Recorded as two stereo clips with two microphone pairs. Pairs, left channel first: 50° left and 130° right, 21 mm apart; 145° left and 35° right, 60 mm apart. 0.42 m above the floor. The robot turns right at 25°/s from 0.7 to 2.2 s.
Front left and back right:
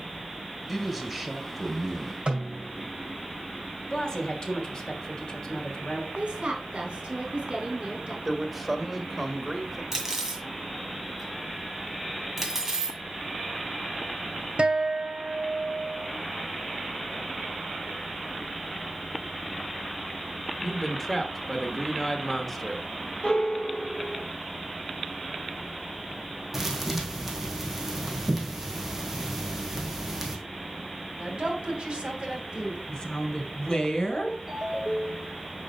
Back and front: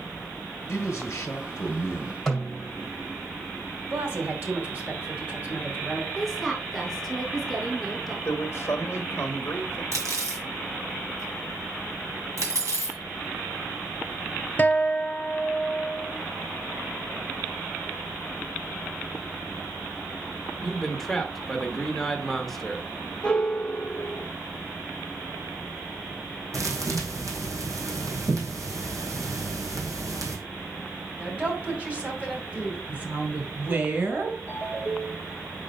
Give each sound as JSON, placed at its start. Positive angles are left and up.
{"t": 0.7, "sound": "a man speaking", "azimuth_deg": 140, "distance_m": 1.0}
{"t": 2.3, "sound": "a snare drum", "azimuth_deg": -120, "distance_m": 1.9}
{"t": 3.9, "sound": "a woman speaking", "azimuth_deg": 10, "distance_m": 1.8}
{"t": 6.2, "sound": "a woman speaking", "azimuth_deg": -120, "distance_m": 3.0}
{"t": 8.2, "sound": "a man speaking", "azimuth_deg": 130, "distance_m": 1.1}
{"t": 9.9, "sound": "cutlery clinking", "azimuth_deg": -60, "distance_m": 1.9}
{"t": 14.6, "sound": "a guitar", "azimuth_deg": -150, "distance_m": 0.6}
{"t": 20.6, "sound": "a man speaking", "azimuth_deg": 75, "distance_m": 1.0}
{"t": 23.2, "sound": "a piano", "azimuth_deg": 80, "distance_m": 0.5}
{"t": 26.5, "sound": "a thud", "azimuth_deg": -55, "distance_m": 2.5}
{"t": 31.2, "sound": "a woman speaking", "azimuth_deg": -100, "distance_m": 2.5}
{"t": 32.9, "sound": "a woman speaking", "azimuth_deg": 25, "distance_m": 2.0}
{"t": 34.5, "sound": "a ringtone", "azimuth_deg": -50, "distance_m": 4.5}